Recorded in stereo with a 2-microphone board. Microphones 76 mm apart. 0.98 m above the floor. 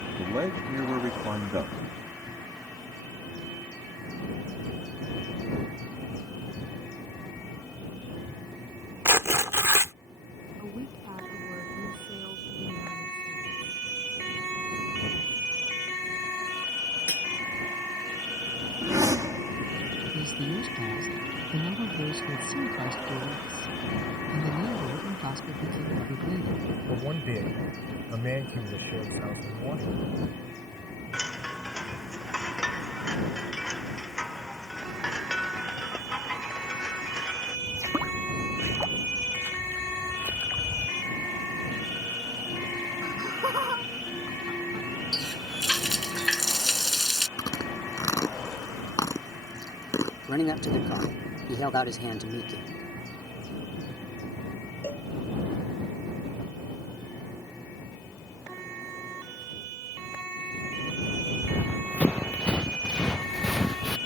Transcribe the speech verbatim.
The ledge near where we climbed up. A week afterward, we sailed to the United States. As the years passed, the number of those who had seen Christ grew less, and the language and gospel continued to be greater. But one day, a man came to Sharon's house and wanted. Running up to the car, he held out his hand to meet him.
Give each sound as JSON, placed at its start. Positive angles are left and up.
{"t": 0.2, "sound": "a man speaking", "side_deg": -50}
{"t": 9.1, "sound": "tearing paper", "side_deg": -35}
{"t": 10.6, "sound": "a woman speaking", "side_deg": -75}
{"t": 17.1, "sound": "cutlery clinking", "side_deg": 20}
{"t": 18.8, "sound": "a whoosh", "side_deg": -55}
{"t": 20.1, "sound": "a man speaking", "side_deg": -75}
{"t": 26.9, "sound": "a man speaking", "side_deg": -30}
{"t": 31.1, "sound": "a chime", "side_deg": -10}
{"t": 37.7, "sound": "footsteps", "side_deg": -40}
{"t": 43.0, "sound": "laughter", "side_deg": -55}
{"t": 45.1, "sound": "a running tap", "side_deg": 0}
{"t": 47.4, "sound": "chewing", "side_deg": 50}
{"t": 50.3, "sound": "a man speaking", "side_deg": 65}
{"t": 54.8, "sound": "a cowbell", "side_deg": 35}
{"t": 61.4, "sound": "running footsteps", "side_deg": 25}